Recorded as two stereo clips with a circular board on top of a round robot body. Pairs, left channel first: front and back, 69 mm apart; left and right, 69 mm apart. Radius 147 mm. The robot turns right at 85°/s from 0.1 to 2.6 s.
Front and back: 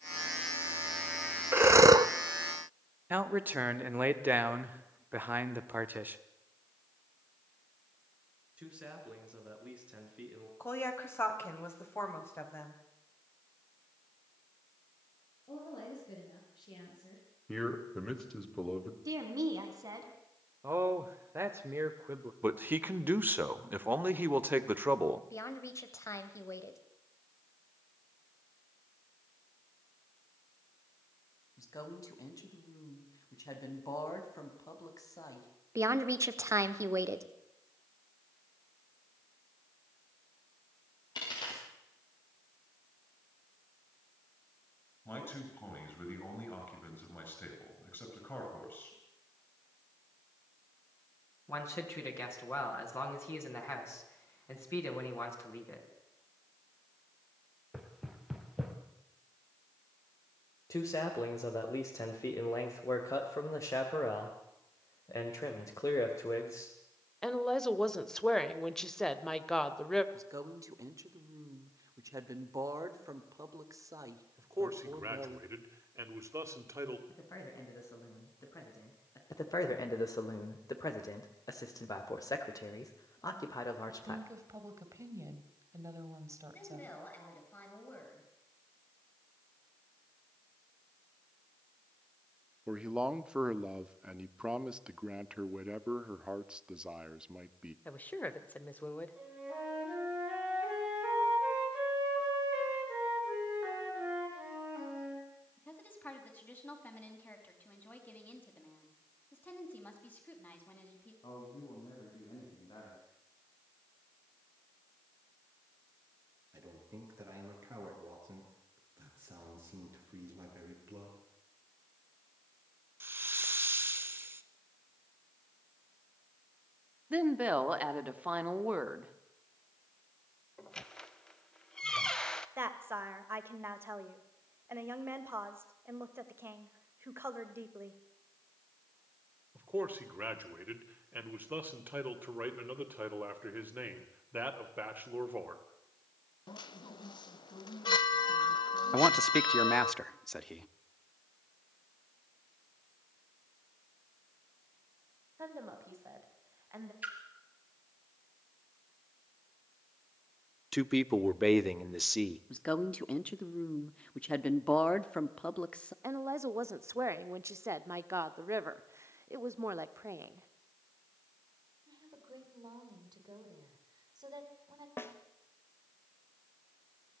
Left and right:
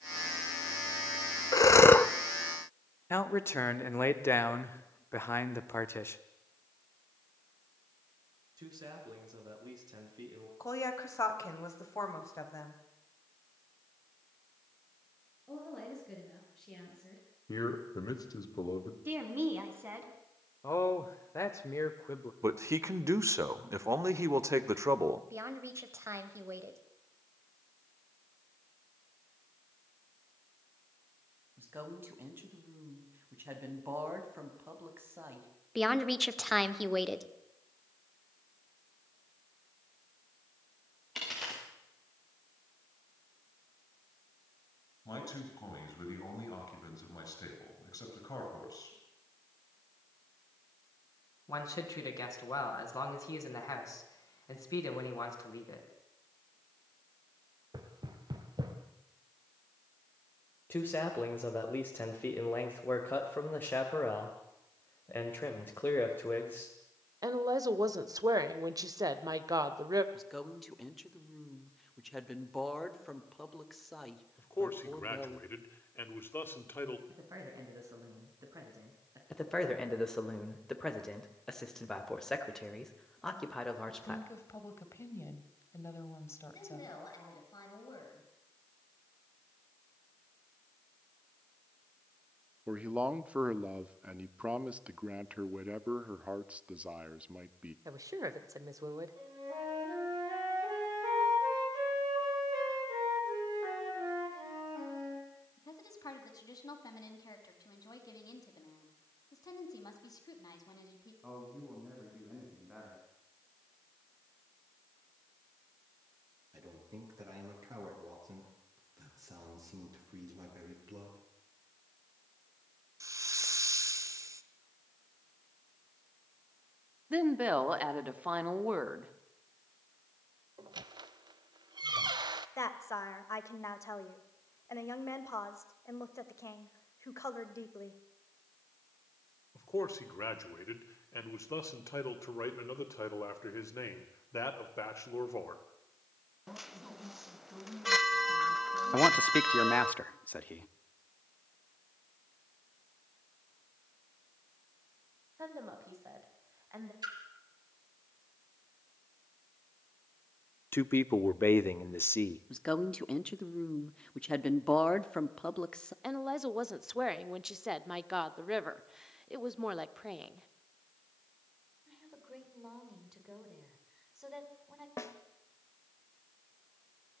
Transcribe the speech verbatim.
Count returned and laid down behind the partition. Two saplings of at least ten feet. Kolya Krasotkin was the foremost of them. Oh, the light is good enough, she answered. Here, amidst his beloved. Dear me, I said. Oh, that's mere quibbling. But he can do so, if only he will take the trouble. Beyond reach of time, he waited. Was going to enter the room, which had been barred from public sight. Beyond reach of time, he waited. My two ponies were the only occupants of my stable, except a cart horse. One should treat a guest well, as long as he is in the house, and speed him when he wants to leave it. Two saplings of at least ten feet in length were cut from the chaparral and trimmed clear of twigs. And Eliza wasn't swearing when she said, my God, the river was going to enter the room, which had been barred from public sight. Of course he graduated, and was thus entitled... At the farther end of the saloon, the president... At the farther end of the saloon, the president, assisted by four secretaries, occupied a large plaque. Think of public opinion. Another one starts out. Then Mill added a final word. For he longed for her love, and he promised to grant her whatever her heart's desires might be. I was sure of it, said Miss Winwood. Because it is part of the traditional feminine character to enjoy giving in to the man, his tendency must be scrutinized when it appears. Oh, you will never do anything better. I don't think that I am a coward, Watson. That sound seemed to freeze my very blood. Then Bill added a final word. That, sire, I can now tell you. And the young man paused and looked at the king, who colored deeply. Of course he graduated, and was thus entitled to write another title after his name, that of Bachelor of Art. I want to speak to your master, said he. Send him up, he said. And the... Two people were bathing in the sea. Was going to enter the room, which had been barred from public sight. And Eliza wasn't swearing when she said, my God, the river. It was more like praying. I have a great longing to go there, so that when I...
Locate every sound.
1.5 s breathing: 115° left, 0.7 m; by 2.1 s 165° left, 0.7 m
3.1 s a man speaking: 125° left, 1.4 m
8.6 s a man speaking: 105° right, 5 m
10.6 s a woman speaking: 50° left, 3.5 m
15.5 s a woman speaking: 10° left, 9 m
17.5 s a man speaking: 80° left, 2 m
19.1 s a woman speaking: 145° right, 4 m
20.6 s a man speaking: 130° left, 1.4 m
22.4 s a man speaking: 125° right, 1.4 m
25.3 s a woman speaking: 45° right, 2 m
31.6 s a woman speaking: 35° right, 4 m
35.8 s a woman speaking: straight behind, 1.7 m
41.1 s a dropped coin: straight ahead, 6.5 m
45.0 s a man speaking: 55° left, 7.5 m
51.5 s a man speaking: 50° left, 4.5 m
57.7 s knocking: 95° right, 3 m
60.7 s a man speaking: 35° left, 2.5 m
67.2 s a woman speaking: 85° right, 1.9 m
70.1 s a woman speaking: straight behind, 2 m
74.4 s a man speaking: 140° left, 2.5 m
77.1 s a man speaking: 45° right, 4.5 m
79.3 s a man speaking: 10° left, 2.5 m
83.9 s a woman speaking: 140° left, 2.5 m
86.5 s a woman speaking: 60° left, 7 m
92.7 s a man speaking: 125° right, 1.1 m
97.8 s a man speaking: 65° right, 1.8 m
99.2 s a flute: 100° right, 7.5 m
105.6 s a woman speaking: 65° left, 4.5 m
111.2 s a man speaking: 5° right, 5.5 m
116.5 s a man speaking: 125° right, 8 m
123.0 s a hiss: 125° right, 1.1 m
127.1 s a woman speaking: 135° right, 1.5 m
130.6 s a squeak: 80° right, 0.8 m
132.6 s a woman speaking: 125° left, 2 m
139.6 s a man speaking: 120° left, 2 m
146.5 s a chime: straight ahead, 0.6 m
148.9 s a man speaking: 75° left, 0.9 m
155.4 s a woman speaking: 130° right, 3.5 m
157.0 s a splash: 110° right, 2.5 m
160.7 s a man speaking: 90° left, 0.9 m
162.5 s a woman speaking: 40° left, 0.9 m
166.0 s a woman speaking: 170° right, 1.2 m
171.9 s a woman speaking: 170° right, 4 m
175.0 s a snare drum: 50° left, 1.7 m